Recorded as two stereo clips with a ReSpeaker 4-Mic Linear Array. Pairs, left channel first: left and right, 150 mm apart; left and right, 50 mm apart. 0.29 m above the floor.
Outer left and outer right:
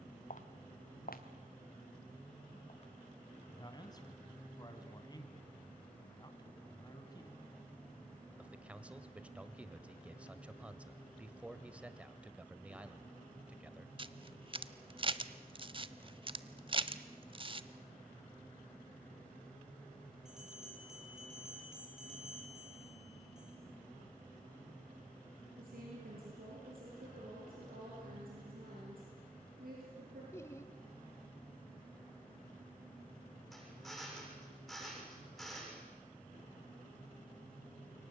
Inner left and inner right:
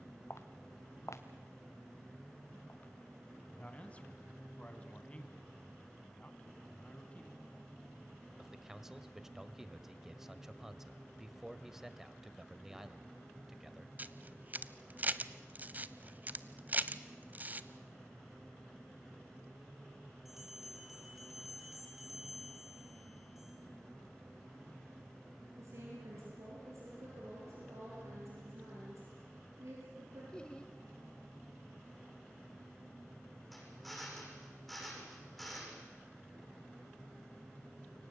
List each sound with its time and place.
0.3 s footsteps: 55° left (ahead or behind), 1.5 m; by 2.9 s 40° left (ahead or behind), 4 m
3.5 s a man speaking: 25° left (ahead or behind), 2.5 m
8.4 s a man speaking: 10° right (ahead or behind), 1.4 m
14.0 s a camera shutter: 35° right (ahead or behind), 0.8 m
20.2 s a bell: 5° right (ahead or behind), 7.5 m
25.6 s a woman speaking: 75° right (ahead or behind), 7 m
30.3 s laughter: 20° left (ahead or behind), 1.0 m
33.5 s a drill: centre (ahead or behind), 7 m